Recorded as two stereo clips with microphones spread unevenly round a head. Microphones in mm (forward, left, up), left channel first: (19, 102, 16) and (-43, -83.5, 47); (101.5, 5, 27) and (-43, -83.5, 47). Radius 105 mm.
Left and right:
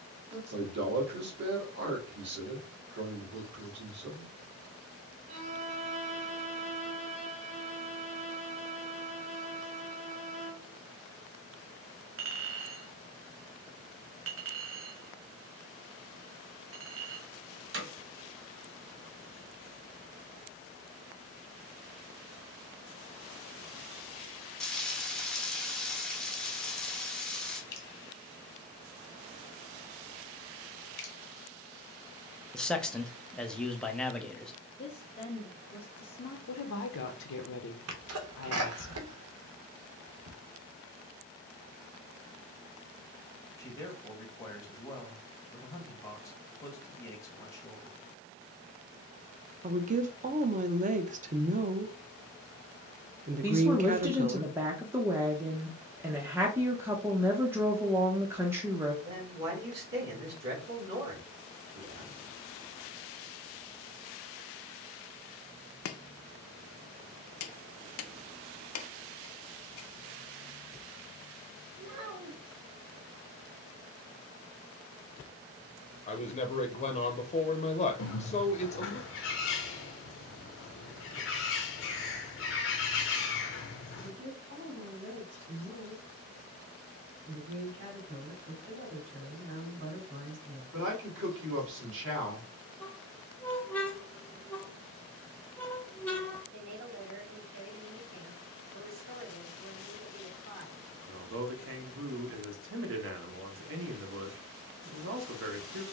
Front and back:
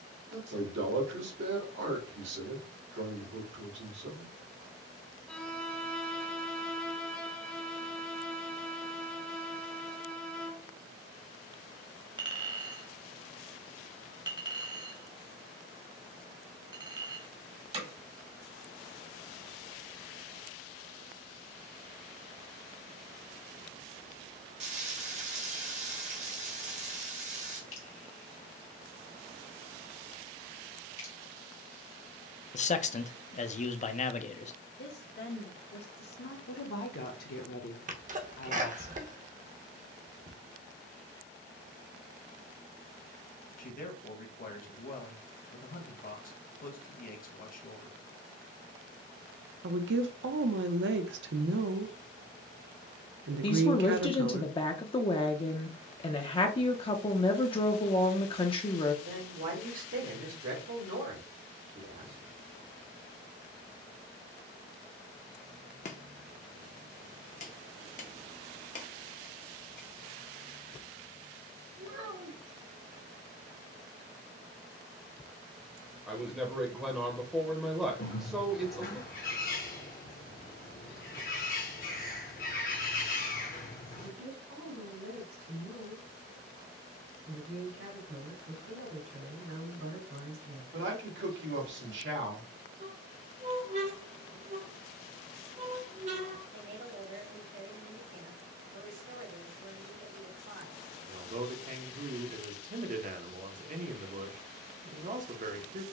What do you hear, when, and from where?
0.3 s a man speaking: 145° right, 2 m
5.3 s a violin: 55° right, 0.8 m
12.2 s a clink: 90° right, 1.1 m
17.7 s hammering: 105° right, 1.5 m
24.6 s frying: 165° left, 0.6 m
27.7 s dripping: 80° left, 1.2 m
32.5 s a man speaking: 10° right, 0.6 m
34.8 s a woman speaking: 10° left, 1.1 m
36.5 s a woman speaking: 60° left, 0.8 m
37.9 s a sneeze: 105° right, 1.0 m
43.6 s a man speaking: straight ahead, 1.4 m
49.6 s a woman speaking: 165° right, 0.6 m
53.4 s a woman speaking: 30° right, 0.7 m
59.0 s a man speaking: 145° right, 2 m
65.8 s chopping: 90° left, 0.5 m
71.8 s a child speaking: 145° right, 1.9 m
76.1 s a man speaking: 120° left, 0.7 m
78.0 s a bird: 75° left, 0.9 m
84.0 s a woman speaking: 155° right, 2.5 m
90.7 s a man speaking: 135° right, 2 m
92.8 s a squeak: 160° left, 0.7 m
96.5 s a woman speaking: 135° right, 2.5 m
101.1 s a man speaking: 110° right, 1.0 m